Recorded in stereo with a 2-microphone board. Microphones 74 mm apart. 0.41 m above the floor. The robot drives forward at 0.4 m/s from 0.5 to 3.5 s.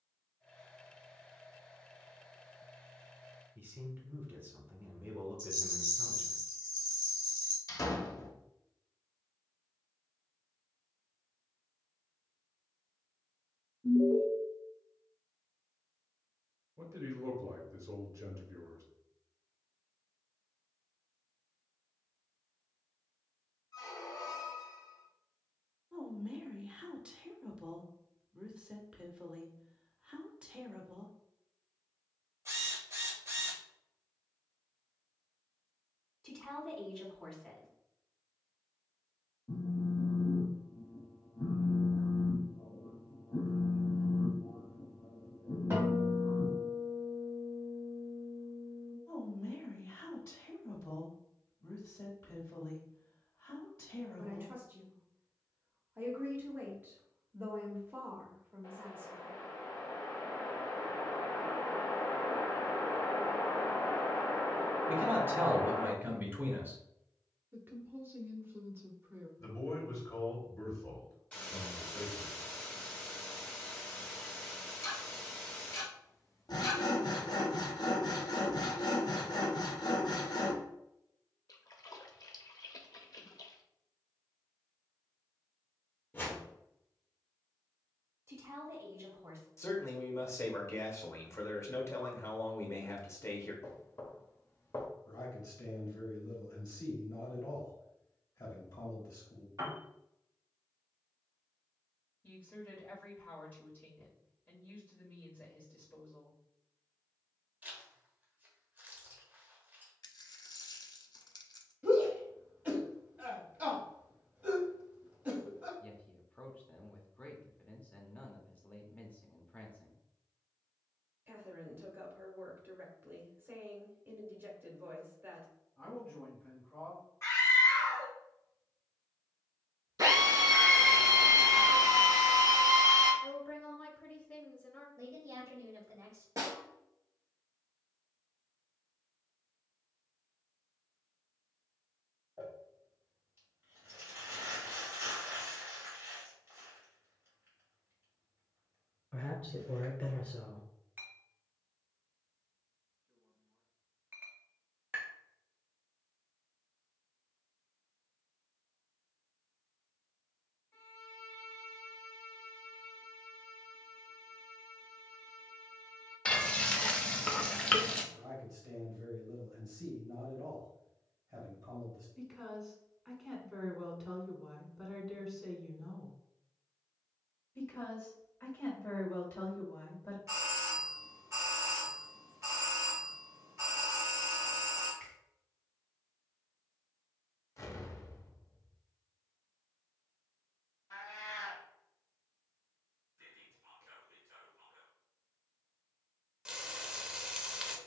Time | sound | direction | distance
3.5 | a man speaking | 30° right (ahead or behind) | 1.2 m
5.4 | a rattle | 75° right (ahead or behind) | 1.0 m
7.7 | a door slam | 55° left (ahead or behind) | 0.8 m
13.8 | an alarm | 5° right (ahead or behind) | 1.0 m
16.8 | a man speaking | 45° right (ahead or behind) | 1.2 m
23.7 | a squeak | 60° left (ahead or behind) | 0.8 m
25.9 | a woman speaking | 15° right (ahead or behind) | 0.7 m
32.5 | a drill | 40° right (ahead or behind) | 1.2 m
36.2 | a woman speaking | 10° left (ahead or behind) | 1.2 m
39.5 | a phone buzzing | 60° left (ahead or behind) | 0.8 m
45.7 | a guitar | 35° right (ahead or behind) | 2 m
49.1 | a woman speaking | 50° left (ahead or behind) | 1.4 m
54.2 | a woman speaking | 25° right (ahead or behind) | 1.1 m
58.6 | a whoosh | 55° left (ahead or behind) | 1.2 m
64.9 | a man speaking | 25° right (ahead or behind) | 1.2 m
67.5 | a woman speaking | 30° right (ahead or behind) | 0.9 m
69.4 | a man speaking | 50° left (ahead or behind) | 2 m
71.3 | a hiss | 20° left (ahead or behind) | 1.6 m
74.8 | ticking | 50° left (ahead or behind) | 1.3 m
76.5 | sawing | 75° left (ahead or behind) | 0.8 m
81.5 | a splash | 60° left (ahead or behind) | 0.6 m
86.1 | a whoosh | 30° left (ahead or behind) | 1.7 m
88.3 | a woman speaking | 40° right (ahead or behind) | 1.5 m
89.6 | a man speaking | 40° left (ahead or behind) | 1.1 m
93.6 | knocking | 40° left (ahead or behind) | 0.9 m
95.1 | a man speaking | 60° left (ahead or behind) | 1.5 m
99.6 | a piano | 50° right (ahead or behind) | 1.3 m
102.2 | a woman speaking | 25° left (ahead or behind) | 1.8 m
107.6 | a zipper | 25° right (ahead or behind) | 1.0 m
110.0 | a dropped coin | 65° left (ahead or behind) | 0.5 m
111.8 | a shout | 25° right (ahead or behind) | 1.9 m
115.8 | a man speaking | 25° left (ahead or behind) | 0.9 m
121.3 | a woman speaking | 30° right (ahead or behind) | 1.0 m
125.8 | a man speaking | 20° left (ahead or behind) | 1.6 m
127.2 | a scream | 45° left (ahead or behind) | 1.5 m
130.0 | a drill | 55° right (ahead or behind) | 1.3 m
133.2 | a woman speaking | 25° left (ahead or behind) | 1.1 m
135.0 | a woman speaking | 40° right (ahead or behind) | 1.4 m
136.4 | a snare drum | 50° right (ahead or behind) | 1.8 m
142.4 | crumpling | 35° right (ahead or behind) | 2 m
149.1 | a man speaking | 20° left (ahead or behind) | 0.9 m
151.0 | a clink | 25° right (ahead or behind) | 0.6 m
154.9 | tapping | 25° right (ahead or behind) | 1.0 m
160.7 | a violin | 30° left (ahead or behind) | 1.1 m
166.2 | frying | 15° left (ahead or behind) | 0.6 m
168.1 | a man speaking | 55° right (ahead or behind) | 2 m
172.2 | a woman speaking | centre (ahead or behind) | 1.2 m
177.6 | a woman speaking | 40° left (ahead or behind) | 1.5 m
180.3 | a doorbell | 45° right (ahead or behind) | 2 m
185.0 | a finger snap | 15° left (ahead or behind) | 2 m
187.6 | an explosion | 45° left (ahead or behind) | 0.6 m
190.9 | a cat meowing | 50° left (ahead or behind) | 2 m
193.2 | whispering | 40° right (ahead or behind) | 1.2 m
196.4 | frying | 10° right (ahead or behind) | 0.6 m